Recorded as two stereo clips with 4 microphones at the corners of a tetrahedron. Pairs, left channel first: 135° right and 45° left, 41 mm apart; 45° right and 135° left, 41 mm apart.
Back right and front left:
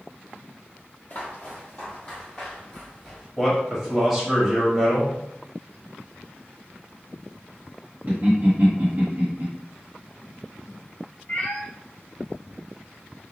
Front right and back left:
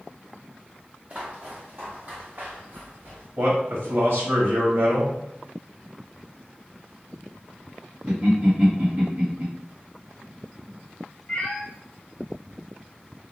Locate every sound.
1.1 s footsteps: straight behind, 1.8 m; by 3.3 s 150° left, 2.5 m
3.4 s a man speaking: 130° left, 1.5 m
8.1 s laughter: 85° left, 1.3 m
11.3 s a cat meowing: 110° right, 1.0 m